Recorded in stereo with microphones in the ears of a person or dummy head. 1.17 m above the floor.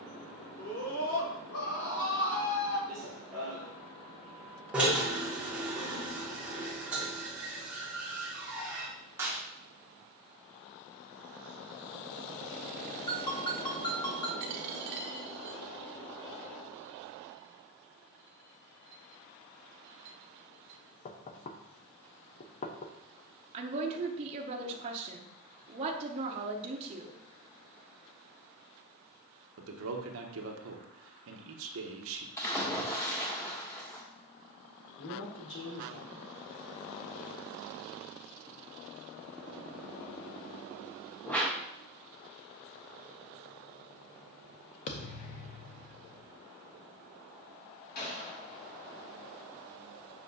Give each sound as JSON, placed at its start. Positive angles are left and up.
{"t": 0.6, "sound": "a scream", "side_deg": 80, "distance_m": 2.5}
{"t": 2.9, "sound": "running footsteps", "side_deg": 5, "distance_m": 1.9}
{"t": 4.7, "sound": "a drill", "side_deg": -5, "distance_m": 1.8}
{"t": 9.2, "sound": "a clap", "side_deg": -15, "distance_m": 1.8}
{"t": 13.1, "sound": "a ringtone", "side_deg": 25, "distance_m": 1.4}
{"t": 14.4, "sound": "a dropped coin", "side_deg": -60, "distance_m": 0.9}
{"t": 21.1, "sound": "knocking", "side_deg": 35, "distance_m": 0.5}
{"t": 23.5, "sound": "a woman speaking", "side_deg": -35, "distance_m": 0.7}
{"t": 29.6, "sound": "a man speaking", "side_deg": -65, "distance_m": 1.0}
{"t": 32.4, "sound": "a splash", "side_deg": 15, "distance_m": 1.2}
{"t": 35.0, "sound": "a man speaking", "side_deg": 70, "distance_m": 3.5}
{"t": 41.2, "sound": "a whoosh", "side_deg": 10, "distance_m": 1.5}
{"t": 44.9, "sound": "a thud", "side_deg": 35, "distance_m": 0.6}
{"t": 48.0, "sound": "a gunshot", "side_deg": 50, "distance_m": 3.0}